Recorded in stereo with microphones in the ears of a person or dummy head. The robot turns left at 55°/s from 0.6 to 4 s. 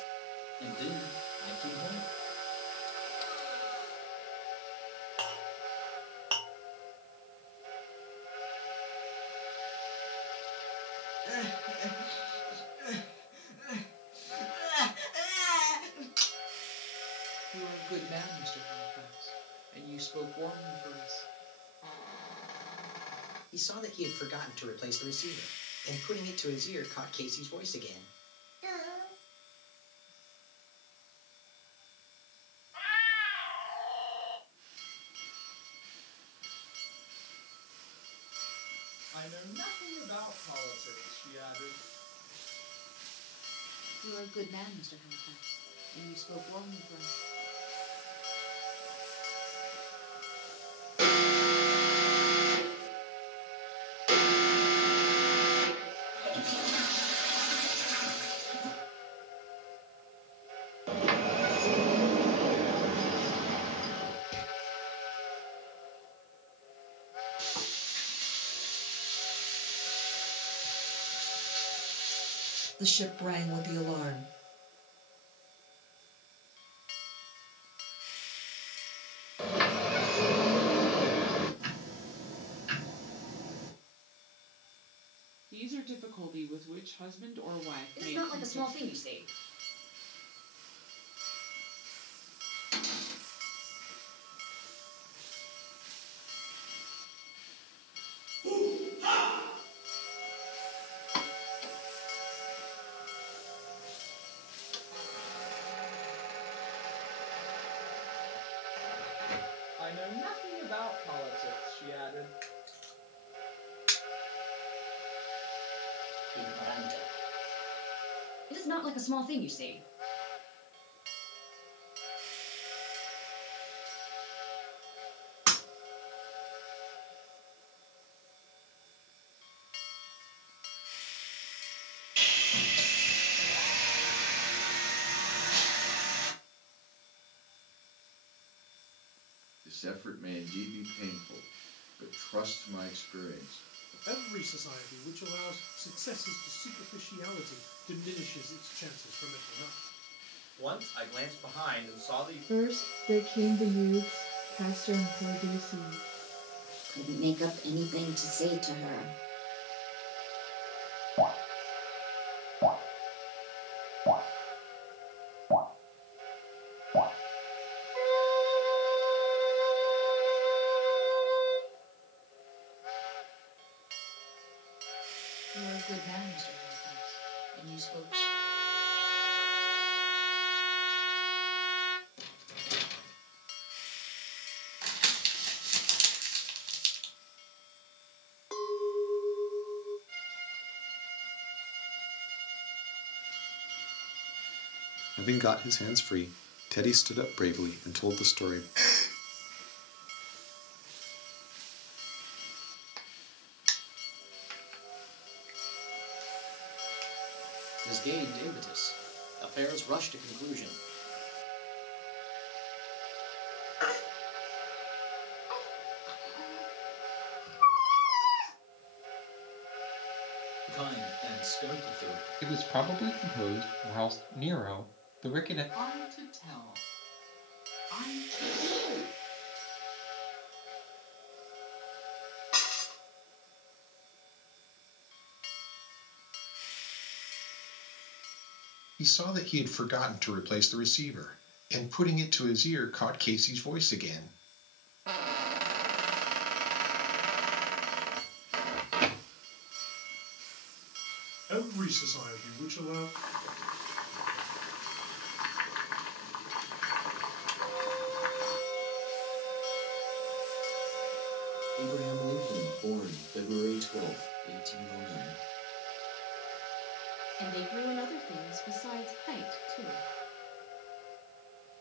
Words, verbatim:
And then I came home. You are a good man, Mister Halifax, and you spoke warmly for us. He saw that he had forgotten to replace the receiver, and putting it to his ear caught Casey's voice again. I know nothing about politics, she added. You are a good man, Mister Halifax, and you spoke warmly for us. The ship rang with the alarm. These are difficulty with which husband or wife It is not like a small thing, you see. I know nothing about politics, she added. Ignorante. It is not like a small thing, you see. This effort may indeed be painful, but trust my experience. Every society which allows successes to superficiality diminishes its chances for mental health. Once I glanced behind and saw the... First, there came the youths, Castor and Pardusi. Couldn't make up anything to say to her. You are a good man, Mister Halifax, and you spoke... Having got his hands free, Teddy stood up bravely and told the story. Has gained impetus. Affairs rush to conclusion. Kind and scope of the work. It was probably composed whilst Nero, the wicked... Hard to tell. I'm... He saw that he had forgotten to replace the receiver, and putting it to his ear caught Casey's voice again. Every society which allows... Abraham Lincoln, born February twelfth, eighteen oh nine. And they grew in other things besides height, too.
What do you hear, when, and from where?
0.6 s a man speaking: 90° left, 2.5 m; by 2.1 s 5° left, 2.5 m
5.2 s a clink: 30° right (ahead or behind), 0.8 m
11.2 s crying: 55° left (ahead or behind), 1.5 m
16.2 s a camera shutter: 55° right (ahead or behind), 2.5 m
17.5 s a woman speaking: 55° right (ahead or behind), 1.0 m
21.8 s a squeak: 25° left (ahead or behind), 1.5 m
23.5 s a man speaking: 75° left (ahead or behind), 1.5 m
28.6 s a child speaking: 65° right (ahead or behind), 2.0 m
32.7 s a cat meowing: 55° left (ahead or behind), 1.2 m
39.1 s a woman speaking: 65° right (ahead or behind), 3 m
44.0 s a woman speaking: 85° left, 0.8 m
51.0 s an alarm: 75° right (ahead or behind), 3 m
56.1 s a toilet flushing: 70° right (ahead or behind), 1.1 m
60.9 s a sliding door: 35° right (ahead or behind), 0.5 m
64.3 s a door slam: 40° left (ahead or behind), 0.9 m
67.4 s frying: 70° right (ahead or behind), 2 m
72.8 s a woman speaking: 60° right (ahead or behind), 1.6 m
79.4 s a sliding door: centre (ahead or behind), 1.1 m
81.6 s ticking: 80° right, 1.3 m
85.5 s a woman speaking: 50° right (ahead or behind), 0.7 m
88.0 s a woman speaking: 85° right, 2.5 m
92.7 s a cupboard door: 75° right (ahead or behind), 2.5 m
98.4 s a shout: 65° right (ahead or behind), 2 m
101.1 s a pop: 55° left (ahead or behind), 1.0 m
104.9 s a squeak: 55° right (ahead or behind), 1.8 m
109.8 s a woman speaking: 30° right (ahead or behind), 0.9 m
112.4 s a camera shutter: 10° right (ahead or behind), 0.8 m
116.3 s a man speaking: 70° right (ahead or behind), 3 m
118.5 s a woman speaking: 40° left (ahead or behind), 1.9 m
125.5 s breaking glass: 70° right (ahead or behind), 2.5 m
132.2 s sawing: 65° right (ahead or behind), 3 m
139.7 s a man speaking: 65° right (ahead or behind), 1.1 m
144.1 s a man speaking: 75° left (ahead or behind), 0.7 m
150.6 s a man speaking: 70° right (ahead or behind), 1.8 m
152.5 s a woman speaking: 55° right (ahead or behind), 0.6 m
156.9 s a woman speaking: 65° right (ahead or behind), 3 m
161.2 s dripping: 70° right (ahead or behind), 2.0 m
167.9 s a flute: 65° right (ahead or behind), 2.5 m
175.5 s a woman speaking: 80° right, 2 m
178.1 s a trumpet: 30° right (ahead or behind), 0.7 m
182.2 s a rattle: 55° left (ahead or behind), 0.7 m
184.8 s crumpling: 55° right (ahead or behind), 1.5 m
188.5 s a clink: 5° left (ahead or behind), 0.5 m
190.1 s a violin: 55° right (ahead or behind), 1.9 m
195.2 s a man speaking: 75° left (ahead or behind), 0.6 m
198.8 s a cough: 75° right (ahead or behind), 2 m
203.0 s a crack: 55° right (ahead or behind), 0.6 m
207.8 s a man speaking: 80° right, 0.9 m
213.8 s a baby crying: 70° left (ahead or behind), 0.8 m
220.7 s a man speaking: 85° right, 2 m
222.4 s a man speaking: 5° left (ahead or behind), 0.6 m
225.7 s a woman speaking: 35° left (ahead or behind), 1.6 m
228.3 s a zipper: 60° right (ahead or behind), 2.5 m
232.5 s dishes clattering: 50° left (ahead or behind), 1.2 m
239.0 s a man speaking: 70° left (ahead or behind), 1.0 m
245.1 s a squeak: 45° right (ahead or behind), 0.6 m
251.5 s a man speaking: 75° right (ahead or behind), 2.5 m
253.2 s boiling: 80° left, 0.8 m
257.6 s a flute: 25° right (ahead or behind), 0.6 m
261.8 s a man speaking: 80° right, 2 m
267.4 s a woman speaking: 60° left (ahead or behind), 1.3 m